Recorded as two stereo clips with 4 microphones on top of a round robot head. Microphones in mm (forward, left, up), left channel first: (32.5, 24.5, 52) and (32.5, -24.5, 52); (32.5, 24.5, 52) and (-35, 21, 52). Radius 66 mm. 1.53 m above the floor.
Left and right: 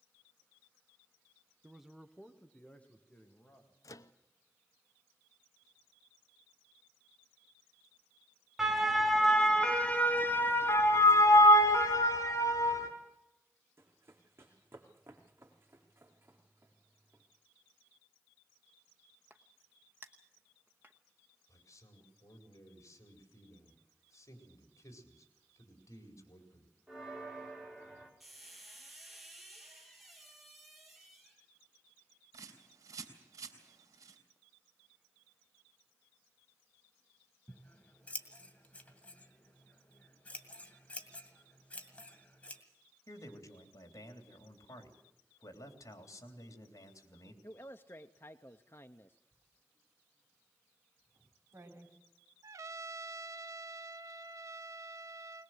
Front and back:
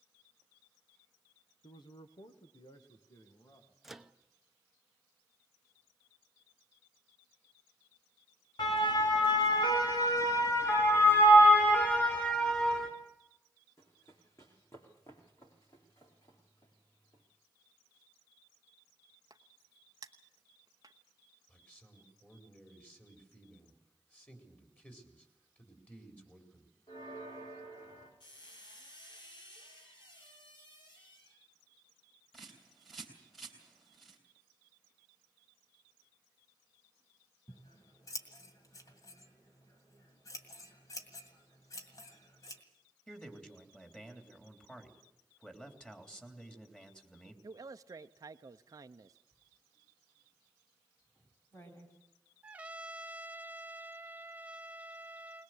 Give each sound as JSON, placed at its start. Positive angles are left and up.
{"t": 1.6, "sound": "a man speaking", "azimuth_deg": -20, "distance_m": 0.9}
{"t": 3.8, "sound": "a microwave", "azimuth_deg": 95, "distance_m": 0.8}
{"t": 8.6, "sound": "a siren", "azimuth_deg": -5, "distance_m": 2.5}
{"t": 13.8, "sound": "running footsteps", "azimuth_deg": -55, "distance_m": 4.0}
{"t": 19.3, "sound": "a crack", "azimuth_deg": -155, "distance_m": 0.8}
{"t": 21.5, "sound": "a man speaking", "azimuth_deg": 70, "distance_m": 4.5}
{"t": 26.9, "sound": "a bell", "azimuth_deg": -10, "distance_m": 5.0}
{"t": 28.2, "sound": "a squeak", "azimuth_deg": 0, "distance_m": 5.5}
{"t": 32.3, "sound": "a bird", "azimuth_deg": -85, "distance_m": 3.0}
{"t": 37.5, "sound": "scissors", "azimuth_deg": 35, "distance_m": 2.0}
{"t": 43.1, "sound": "a man speaking", "azimuth_deg": 80, "distance_m": 3.5}
{"t": 47.4, "sound": "a man speaking", "azimuth_deg": 145, "distance_m": 0.6}
{"t": 49.3, "sound": "writing", "azimuth_deg": -60, "distance_m": 4.0}
{"t": 52.4, "sound": "a trumpet", "azimuth_deg": -105, "distance_m": 0.7}